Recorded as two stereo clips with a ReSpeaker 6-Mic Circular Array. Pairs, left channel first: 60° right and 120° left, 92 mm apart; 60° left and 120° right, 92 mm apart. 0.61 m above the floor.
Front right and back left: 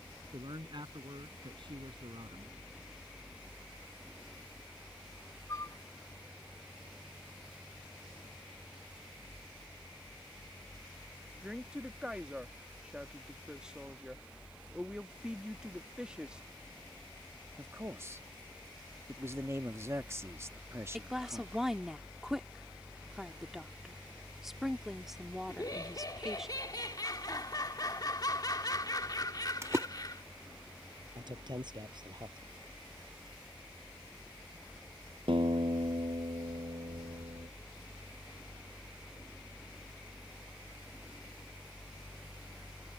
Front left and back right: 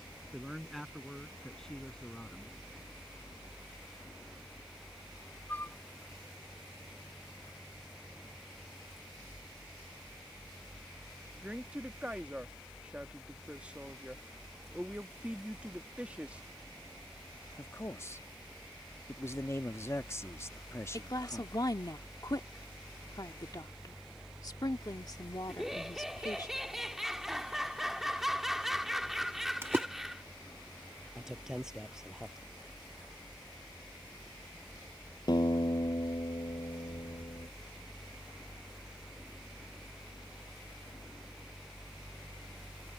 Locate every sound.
0.3 s a man speaking: 155° left; by 2.5 s 140° left
5.5 s a flute: 5° right
11.4 s a woman speaking: 175° right
17.6 s a man speaking: 85° left
20.9 s a woman speaking: 35° left
25.5 s laughter: 35° right
29.6 s a splash: straight behind
31.1 s a man speaking: 155° left
35.3 s a guitar: 100° left